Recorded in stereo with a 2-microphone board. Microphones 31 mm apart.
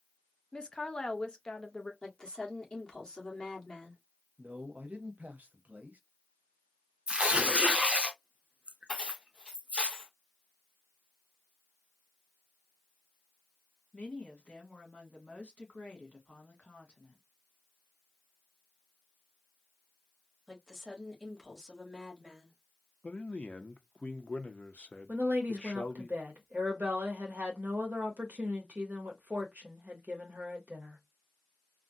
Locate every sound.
0.5 s a woman speaking: 30° left (ahead or behind), 0.6 m
2.0 s a woman speaking: 25° left (ahead or behind), 1.6 m
4.4 s a man speaking: 65° right (ahead or behind), 0.7 m
7.1 s tearing paper: 40° right (ahead or behind), 0.6 m
8.9 s keys jangling: 35° left (ahead or behind), 1.9 m
13.9 s a woman speaking: 50° left (ahead or behind), 1.7 m
20.5 s a woman speaking: 10° left (ahead or behind), 1.8 m
23.0 s a man speaking: 50° left (ahead or behind), 0.5 m
25.1 s a woman speaking: 75° right (ahead or behind), 0.8 m